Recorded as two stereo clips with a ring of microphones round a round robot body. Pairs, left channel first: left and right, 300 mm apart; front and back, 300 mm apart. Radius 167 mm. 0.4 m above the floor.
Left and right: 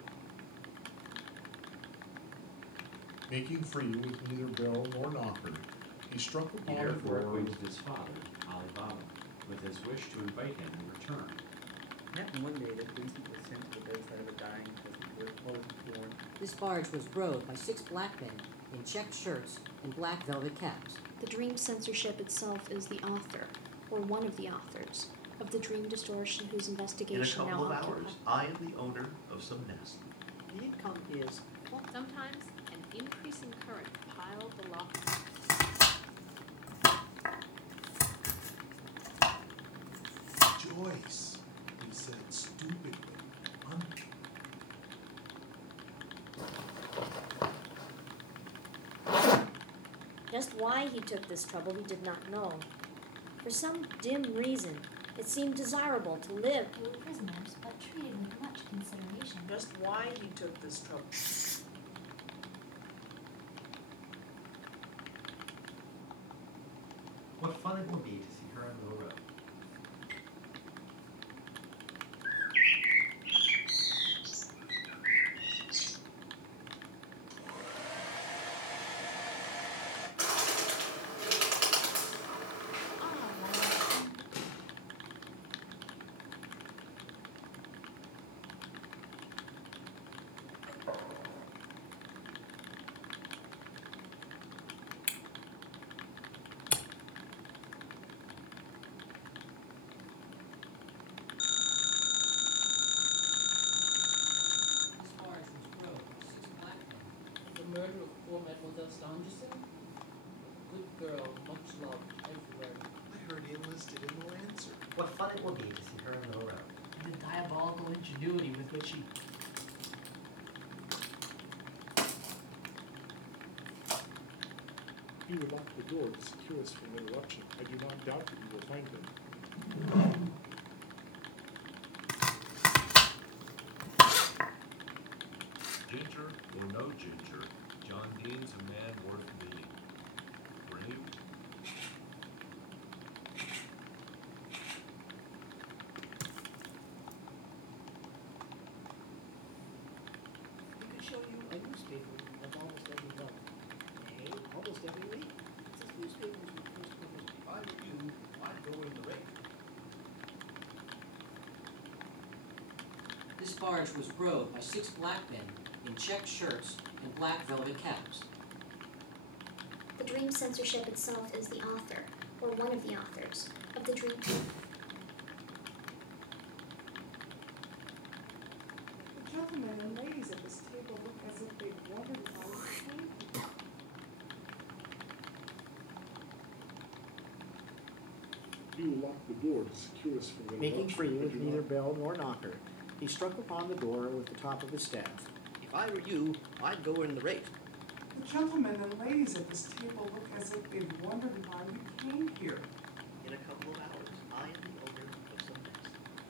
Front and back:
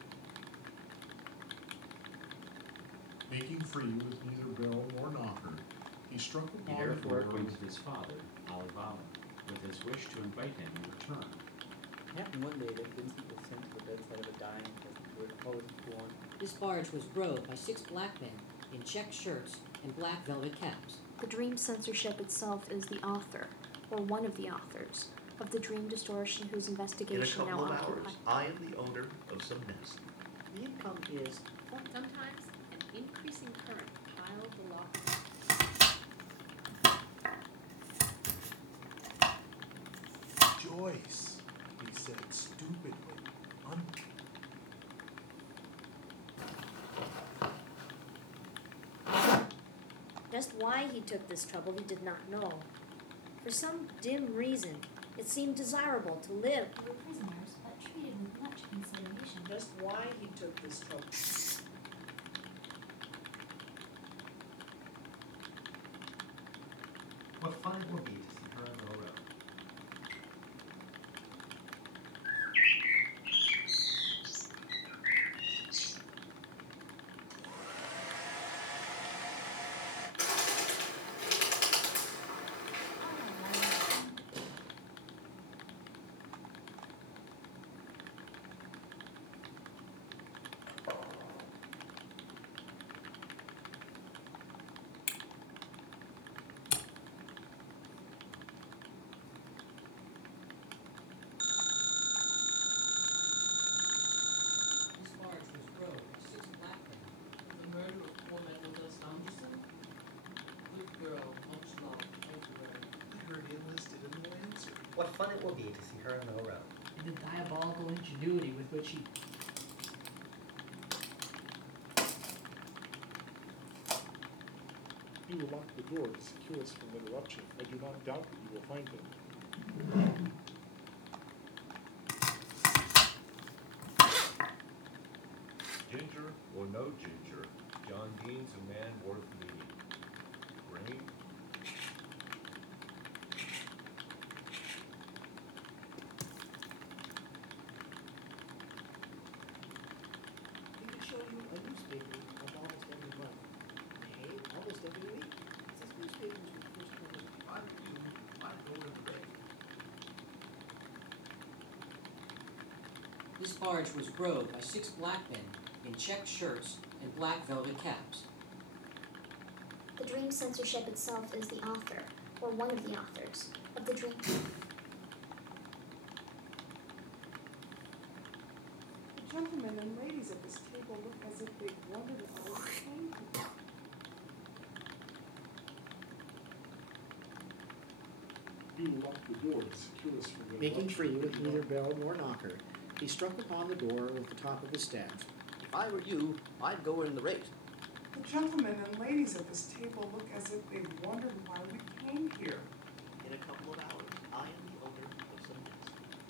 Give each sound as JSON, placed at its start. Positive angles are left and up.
{"t": 3.3, "sound": "a man speaking", "azimuth_deg": 35, "distance_m": 1.5}
{"t": 6.7, "sound": "a man speaking", "azimuth_deg": -60, "distance_m": 4.0}
{"t": 12.1, "sound": "a man speaking", "azimuth_deg": -60, "distance_m": 1.4}
{"t": 16.4, "sound": "a man speaking", "azimuth_deg": -25, "distance_m": 0.8}
{"t": 21.2, "sound": "a woman speaking", "azimuth_deg": -75, "distance_m": 0.8}
{"t": 27.1, "sound": "a man speaking", "azimuth_deg": -130, "distance_m": 1.6}
{"t": 30.5, "sound": "a man speaking", "azimuth_deg": 115, "distance_m": 1.1}
{"t": 31.9, "sound": "a woman speaking", "azimuth_deg": 180, "distance_m": 1.0}
{"t": 34.9, "sound": "chopping", "azimuth_deg": 155, "distance_m": 1.0}
{"t": 40.6, "sound": "a man speaking", "azimuth_deg": -80, "distance_m": 1.6}
{"t": 44.0, "sound": "a finger snap", "azimuth_deg": -95, "distance_m": 3.5}
{"t": 46.4, "sound": "a zipper", "azimuth_deg": 15, "distance_m": 1.2}
{"t": 50.3, "sound": "a woman speaking", "azimuth_deg": -40, "distance_m": 0.9}
{"t": 56.8, "sound": "a woman speaking", "azimuth_deg": -15, "distance_m": 3.5}
{"t": 59.5, "sound": "a woman speaking", "azimuth_deg": 60, "distance_m": 1.5}
{"t": 61.1, "sound": "writing", "azimuth_deg": -70, "distance_m": 6.0}
{"t": 67.4, "sound": "a man speaking", "azimuth_deg": -20, "distance_m": 4.0}
{"t": 70.1, "sound": "tapping", "azimuth_deg": -70, "distance_m": 5.0}
{"t": 72.2, "sound": "a bird", "azimuth_deg": -25, "distance_m": 3.0}
{"t": 77.3, "sound": "a hair dryer", "azimuth_deg": -100, "distance_m": 4.0}
{"t": 80.2, "sound": "a bird", "azimuth_deg": -55, "distance_m": 5.0}
{"t": 83.0, "sound": "a woman speaking", "azimuth_deg": 50, "distance_m": 1.2}
{"t": 84.3, "sound": "an explosion", "azimuth_deg": 110, "distance_m": 0.7}
{"t": 90.7, "sound": "a gunshot", "azimuth_deg": -70, "distance_m": 3.0}
{"t": 95.1, "sound": "a camera shutter", "azimuth_deg": 5, "distance_m": 1.0}
{"t": 101.4, "sound": "a phone ringing", "azimuth_deg": 110, "distance_m": 0.6}
{"t": 105.0, "sound": "a man speaking", "azimuth_deg": -125, "distance_m": 2.0}
{"t": 107.5, "sound": "a woman speaking", "azimuth_deg": -10, "distance_m": 2.5}
{"t": 113.1, "sound": "a man speaking", "azimuth_deg": 0, "distance_m": 1.6}
{"t": 115.0, "sound": "a man speaking", "azimuth_deg": -135, "distance_m": 2.0}
{"t": 117.0, "sound": "a man speaking", "azimuth_deg": 120, "distance_m": 1.4}
{"t": 119.2, "sound": "a crack", "azimuth_deg": -90, "distance_m": 2.0}
{"t": 125.3, "sound": "a man speaking", "azimuth_deg": 85, "distance_m": 0.9}
{"t": 129.6, "sound": "a whoosh", "azimuth_deg": 45, "distance_m": 1.3}
{"t": 132.1, "sound": "chopping", "azimuth_deg": 5, "distance_m": 0.9}
{"t": 134.1, "sound": "keys jangling", "azimuth_deg": 95, "distance_m": 1.0}
{"t": 135.9, "sound": "a man speaking", "azimuth_deg": 95, "distance_m": 1.8}
{"t": 141.6, "sound": "a camera shutter", "azimuth_deg": -55, "distance_m": 4.0}
{"t": 146.0, "sound": "a crack", "azimuth_deg": -75, "distance_m": 0.6}
{"t": 150.8, "sound": "a man speaking", "azimuth_deg": -45, "distance_m": 1.7}
{"t": 157.3, "sound": "a man speaking", "azimuth_deg": -25, "distance_m": 1.6}
{"t": 163.4, "sound": "a man speaking", "azimuth_deg": -105, "distance_m": 3.5}
{"t": 170.0, "sound": "a woman speaking", "azimuth_deg": 110, "distance_m": 1.5}
{"t": 174.2, "sound": "a camera shutter", "azimuth_deg": -80, "distance_m": 4.0}
{"t": 179.2, "sound": "a woman speaking", "azimuth_deg": -130, "distance_m": 1.3}
{"t": 182.2, "sound": "throat clearing", "azimuth_deg": -140, "distance_m": 1.0}
{"t": 188.8, "sound": "a man speaking", "azimuth_deg": -35, "distance_m": 4.5}
{"t": 190.6, "sound": "a man speaking", "azimuth_deg": 165, "distance_m": 0.9}
{"t": 195.6, "sound": "a man speaking", "azimuth_deg": -60, "distance_m": 0.9}
{"t": 198.2, "sound": "a woman speaking", "azimuth_deg": -120, "distance_m": 3.0}
{"t": 203.2, "sound": "a man speaking", "azimuth_deg": -50, "distance_m": 1.7}